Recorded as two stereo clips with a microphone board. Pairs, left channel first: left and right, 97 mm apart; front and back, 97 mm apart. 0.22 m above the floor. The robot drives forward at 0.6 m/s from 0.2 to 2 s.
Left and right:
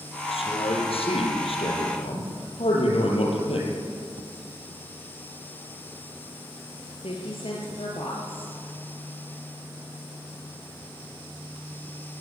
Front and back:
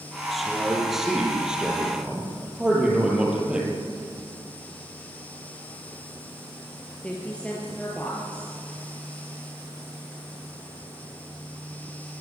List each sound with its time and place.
0.3 s a man speaking: 90° left, 6.5 m; by 3.7 s 100° left, 6.5 m
7.0 s a woman speaking: 75° left, 4.5 m